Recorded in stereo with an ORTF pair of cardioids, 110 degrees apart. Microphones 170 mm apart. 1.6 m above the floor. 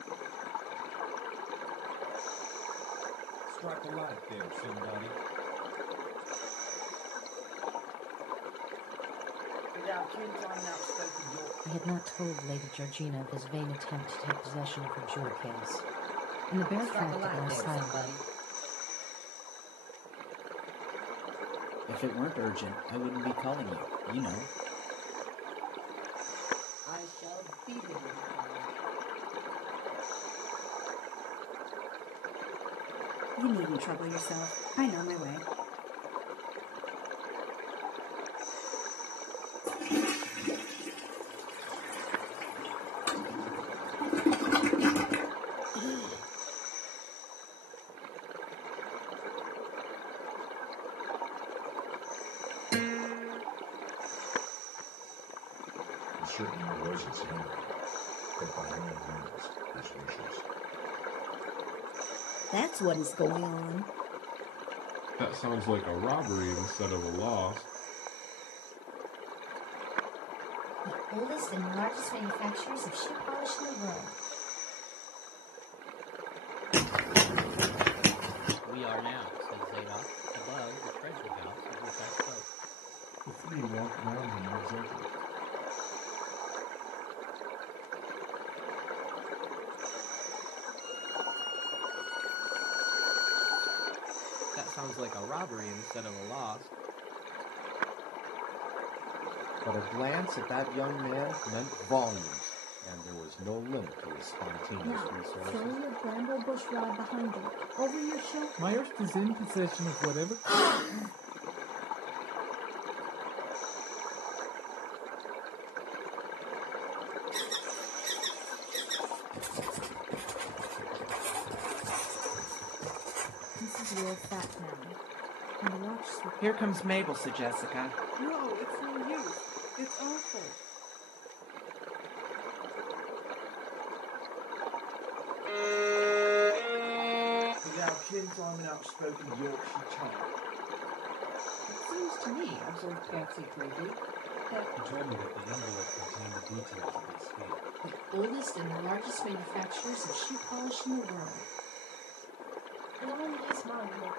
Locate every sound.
3.5 s a man speaking: 50° right, 1.4 m
9.8 s a man speaking: 5° left, 1.5 m
11.7 s a woman speaking: 5° left, 0.5 m
16.8 s a man speaking: 60° right, 1.5 m
21.9 s a man speaking: 35° left, 0.7 m
26.9 s a woman speaking: 60° right, 1.0 m
33.4 s a woman speaking: 70° left, 0.7 m
39.7 s a toilet flushing: 10° left, 1.0 m
45.7 s a cough: 25° left, 0.8 m
52.7 s a guitar: 60° right, 1.1 m
56.2 s a man speaking: 15° right, 1.2 m
62.5 s a woman speaking: 45° left, 0.5 m
65.2 s a man speaking: 65° left, 0.7 m
70.8 s a woman speaking: 10° left, 1.6 m
76.7 s chewing: 15° right, 0.7 m
78.7 s a man speaking: 50° left, 0.6 m
83.3 s a man speaking: 45° left, 1.2 m
90.8 s a violin: 50° left, 1.1 m
94.6 s a man speaking: 5° right, 0.6 m
99.7 s a man speaking: 20° left, 0.8 m
104.8 s a woman speaking: 25° right, 0.8 m
108.6 s a man speaking: 20° right, 0.6 m
110.5 s a gasp: 15° left, 0.8 m
117.3 s an alarm: 45° right, 1.2 m
119.3 s writing: 50° right, 0.9 m
123.6 s a woman speaking: 10° left, 0.7 m
126.4 s a woman speaking: 5° left, 0.8 m
128.2 s a woman speaking: 55° left, 0.8 m
135.5 s a violin: 10° right, 1.0 m
137.6 s a man speaking: 65° right, 1.8 m
141.7 s a woman speaking: 35° right, 1.0 m
144.8 s a man speaking: 55° right, 1.1 m
147.8 s a woman speaking: 70° right, 1.4 m
153.0 s a woman speaking: 25° right, 1.2 m